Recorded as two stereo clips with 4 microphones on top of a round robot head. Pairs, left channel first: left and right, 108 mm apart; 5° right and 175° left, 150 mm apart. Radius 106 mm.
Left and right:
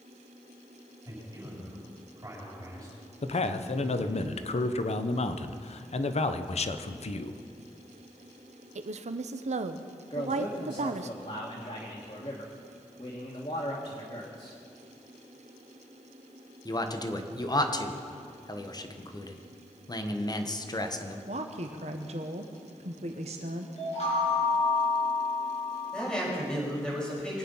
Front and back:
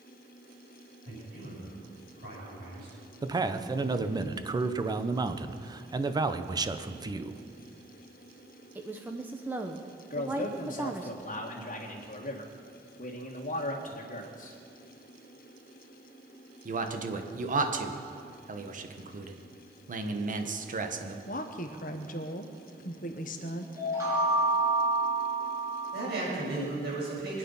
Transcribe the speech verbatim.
The path in another minute curved around the mountain, and the valley was shut from view. It was from Missus Lowe. Girls wife of the themselves to a plow and drag it into a river, wading in the water up to their girths. You ought to do it. You ought to, Alyosha concluded, laying immense stress on the... Walk, he cried Joel, completely stunned. That afternoon, there was a patron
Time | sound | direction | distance
1.1 | a man speaking | 145° right | 7.5 m
3.2 | a man speaking | 110° left | 1.0 m
8.8 | a woman speaking | 100° right | 0.8 m
10.1 | a man speaking | 35° left | 1.7 m
16.6 | a man speaking | 145° left | 1.6 m
21.3 | a woman speaking | 50° right | 1.0 m
23.8 | a chime | 105° left | 5.5 m
25.9 | a man speaking | 175° left | 7 m